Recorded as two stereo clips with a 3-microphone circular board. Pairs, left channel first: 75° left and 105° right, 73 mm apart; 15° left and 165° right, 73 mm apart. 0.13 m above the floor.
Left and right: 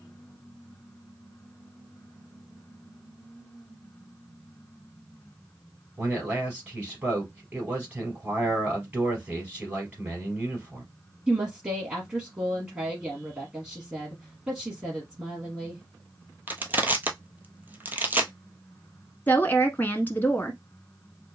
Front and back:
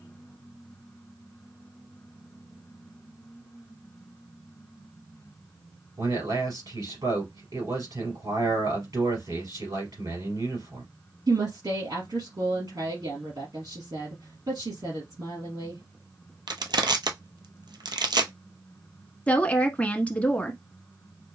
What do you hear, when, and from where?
6.0 s a man speaking: 165° right, 3.5 m
11.3 s a woman speaking: 170° right, 3 m
16.5 s crushing: 170° right, 0.7 m
19.3 s a woman speaking: 55° left, 1.1 m